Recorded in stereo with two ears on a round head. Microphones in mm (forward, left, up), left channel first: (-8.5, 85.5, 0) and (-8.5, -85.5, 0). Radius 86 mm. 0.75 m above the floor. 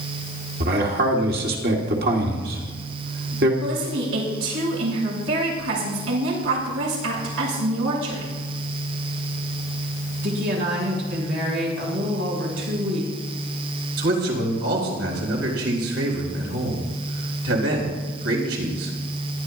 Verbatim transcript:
But I hardly suspect the Pineys. They're... Felicity ate two in her very presence and then brought the rest out to us in the orchard. Dickie and I had been married a little over two weeks. Switzerland also has another cheese favorite at home, Tibet grape cheese.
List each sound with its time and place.
0.6 s a man speaking: 50° right (ahead or behind), 2 m
3.6 s a woman speaking: 85° right, 6 m
10.2 s a woman speaking: 65° right (ahead or behind), 5 m
14.0 s a man speaking: 75° right (ahead or behind), 4.5 m